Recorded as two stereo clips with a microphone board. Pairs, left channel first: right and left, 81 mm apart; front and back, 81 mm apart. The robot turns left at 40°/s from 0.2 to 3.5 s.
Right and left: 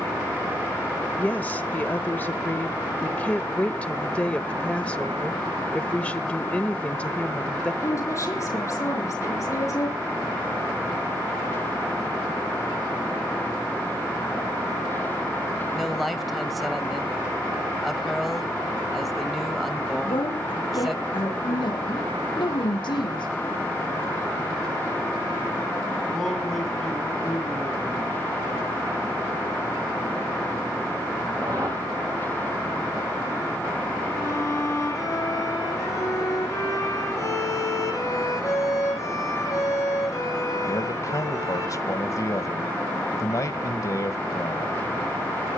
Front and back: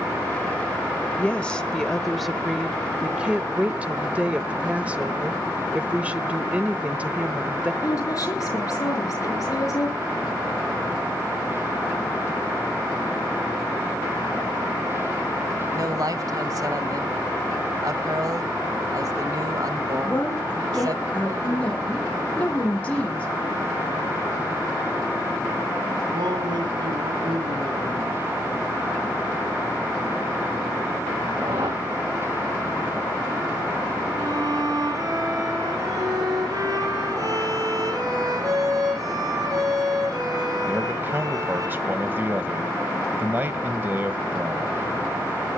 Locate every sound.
1.2 s a woman speaking: 45° right, 0.9 m; by 7.7 s 140° right, 0.9 m
7.8 s a woman speaking: 40° right, 6 m
15.7 s a man speaking: straight behind, 1.4 m
20.0 s a woman speaking: 75° right, 9.5 m
21.4 s a woman speaking: 70° right, 10 m
26.1 s a man speaking: straight behind, 3 m
31.4 s a whoosh: 145° left, 8 m
34.2 s a violin: 140° right, 6 m
40.7 s a man speaking: 120° right, 1.9 m